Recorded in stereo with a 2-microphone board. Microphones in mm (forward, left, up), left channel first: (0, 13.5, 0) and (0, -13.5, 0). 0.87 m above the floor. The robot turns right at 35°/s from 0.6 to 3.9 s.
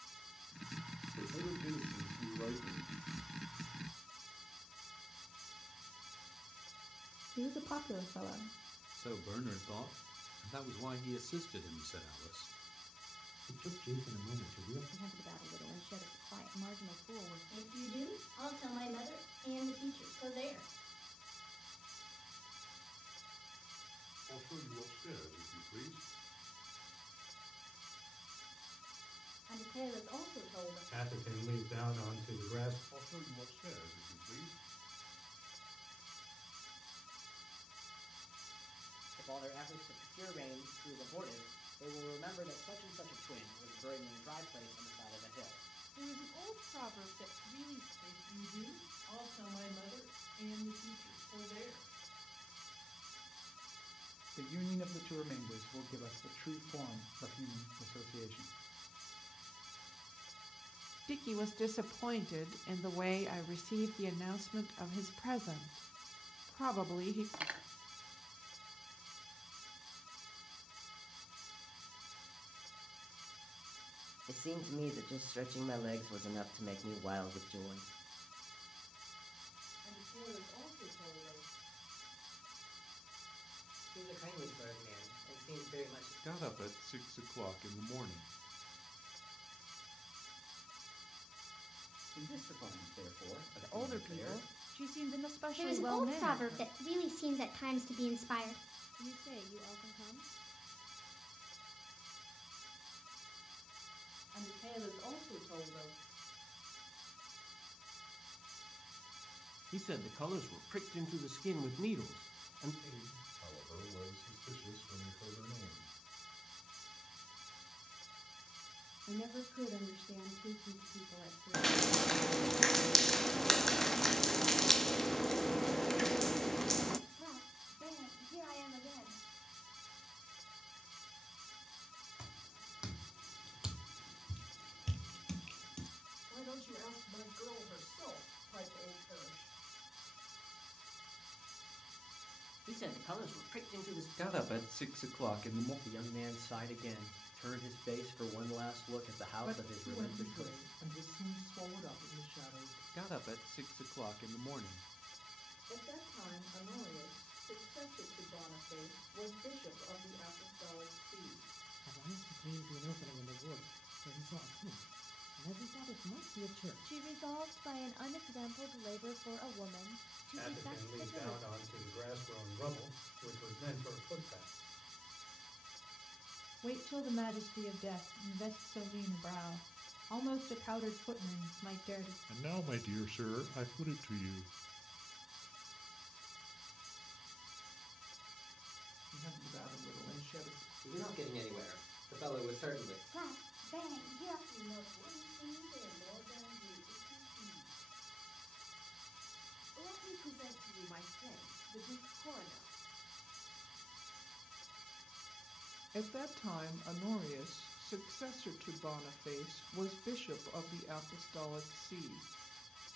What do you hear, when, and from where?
1.2 s a man speaking: 85° left, 1.6 m; by 3.0 s 150° left, 1.6 m
7.4 s a woman speaking: 35° left (ahead or behind), 0.8 m
9.0 s a man speaking: 10° left (ahead or behind), 0.7 m
13.5 s a man speaking: 30° right (ahead or behind), 2.0 m
14.9 s a woman speaking: 35° right (ahead or behind), 0.8 m
17.5 s a woman speaking: 20° left (ahead or behind), 3.5 m
24.3 s a man speaking: 25° left (ahead or behind), 2.5 m
29.5 s a woman speaking: 15° left (ahead or behind), 1.7 m
30.9 s a man speaking: centre (ahead or behind), 3.5 m
32.9 s a man speaking: 20° right (ahead or behind), 1.5 m
39.2 s a man speaking: 55° left (ahead or behind), 1.5 m
46.0 s a woman speaking: 40° right (ahead or behind), 1.1 m
48.0 s a woman speaking: 30° right (ahead or behind), 2 m
54.4 s a man speaking: 50° left (ahead or behind), 1.2 m
61.1 s a woman speaking: 10° left (ahead or behind), 0.6 m
67.3 s cutlery clinking: 60° right (ahead or behind), 0.6 m
74.3 s a man speaking: 55° right (ahead or behind), 1.0 m
79.8 s a woman speaking: 10° left (ahead or behind), 2.5 m
84.0 s a man speaking: 15° left (ahead or behind), 3 m
86.2 s a man speaking: 15° left (ahead or behind), 0.8 m
92.2 s a man speaking: 40° right (ahead or behind), 1.7 m
93.6 s a woman speaking: 25° right (ahead or behind), 0.6 m
95.6 s a woman speaking: 15° right (ahead or behind), 1.0 m
99.0 s a woman speaking: 30° left (ahead or behind), 1.0 m
104.3 s a woman speaking: 20° right (ahead or behind), 1.8 m
109.7 s a man speaking: 25° right (ahead or behind), 0.7 m
112.8 s a man speaking: 60° left (ahead or behind), 4 m
119.1 s a woman speaking: 25° right (ahead or behind), 1.1 m
121.5 s dripping: 15° left (ahead or behind), 0.5 m
127.1 s a woman speaking: 15° left (ahead or behind), 2.5 m
132.2 s footsteps: 35° right (ahead or behind), 1.9 m; by 135.9 s 30° left (ahead or behind), 0.9 m
136.3 s a woman speaking: 15° left (ahead or behind), 3.5 m
142.7 s a man speaking: 15° left (ahead or behind), 1.5 m
144.2 s a man speaking: 40° left (ahead or behind), 1.1 m
145.8 s a man speaking: 5° left (ahead or behind), 1.5 m
149.4 s a woman speaking: 50° right (ahead or behind), 1.6 m
152.9 s a man speaking: 55° left (ahead or behind), 0.6 m
155.7 s a woman speaking: 75° left (ahead or behind), 3 m
161.9 s a man speaking: 20° left (ahead or behind), 0.9 m
166.8 s a woman speaking: 25° right (ahead or behind), 0.6 m
170.4 s a man speaking: 10° right (ahead or behind), 3.5 m
176.6 s a woman speaking: 45° left (ahead or behind), 1.0 m
182.3 s a man speaking: 15° right (ahead or behind), 0.5 m
189.1 s a woman speaking: 10° left (ahead or behind), 1.4 m
190.8 s a man speaking: 50° right (ahead or behind), 2.5 m
193.1 s a woman speaking: 20° left (ahead or behind), 2 m
194.5 s a woman speaking: 5° left (ahead or behind), 3.5 m
199.8 s a woman speaking: 40° left (ahead or behind), 1.6 m
205.9 s a woman speaking: 5° right (ahead or behind), 0.8 m